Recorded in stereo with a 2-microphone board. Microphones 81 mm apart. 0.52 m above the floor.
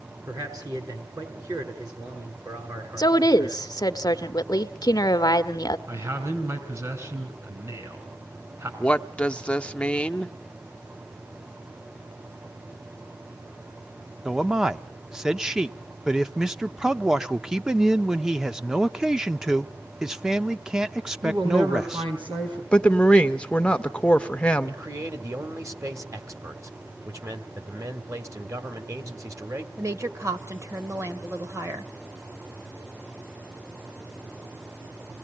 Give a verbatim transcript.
Perhaps he had been quite cured of his longing for a hard-hearted So it is, said Sergeant Whitley, keener of eye than the other. I have in my possession a nail. Ha what does this mean? So am I, said she. But if Mister Pugwash will keep an inn when he has no occasion to, his family can't expect no rest. But the Marines were not the corps for him. He created the only space experts, which meant that the men placed in government agencies to rate. The Major coughed and turned the lamp a little higher.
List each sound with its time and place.
0.3 s a man speaking: 50° right (ahead or behind), 8 m
3.0 s a woman speaking: 50° left (ahead or behind), 1.3 m
5.9 s a man speaking: 35° right (ahead or behind), 5.5 m
8.8 s a woman speaking: 15° left (ahead or behind), 0.9 m
14.2 s a man speaking: 5° right (ahead or behind), 0.7 m
21.2 s a woman speaking: 80° right, 4.5 m
22.7 s a woman speaking: 15° left (ahead or behind), 1.1 m
24.7 s a man speaking: 40° right (ahead or behind), 2 m
29.8 s a woman speaking: 35° right (ahead or behind), 1.7 m